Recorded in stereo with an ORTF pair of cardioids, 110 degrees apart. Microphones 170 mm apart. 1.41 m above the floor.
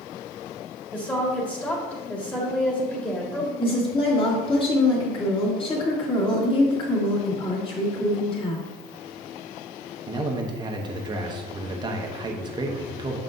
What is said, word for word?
The song had stopped as suddenly as it began. Missus Blaylock, blushing like a girl, shook her curl and gave the Colonel an arch, reproving tap. An element added to the dress when the diet heightens greatly in total.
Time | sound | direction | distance
0.9 | a woman speaking | 10° left | 1.8 m
3.6 | a woman speaking | 30° left | 2.5 m
10.1 | a man speaking | 25° right | 0.9 m